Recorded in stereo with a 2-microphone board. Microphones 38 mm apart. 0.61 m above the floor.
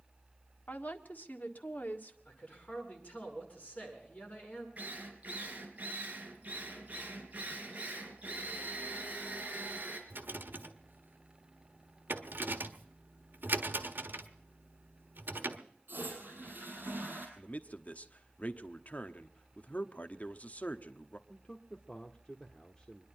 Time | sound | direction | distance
0.7 | a woman speaking | 50° left (ahead or behind) | 1.6 m
2.2 | a man speaking | 35° left (ahead or behind) | 8.5 m
4.8 | a drill | 40° right (ahead or behind) | 4 m
10.1 | a rattle | 70° right (ahead or behind) | 1.4 m
15.9 | a toilet flushing | 65° right (ahead or behind) | 7 m
17.4 | a man speaking | 40° left (ahead or behind) | 0.9 m
21.3 | a man speaking | 20° left (ahead or behind) | 1.2 m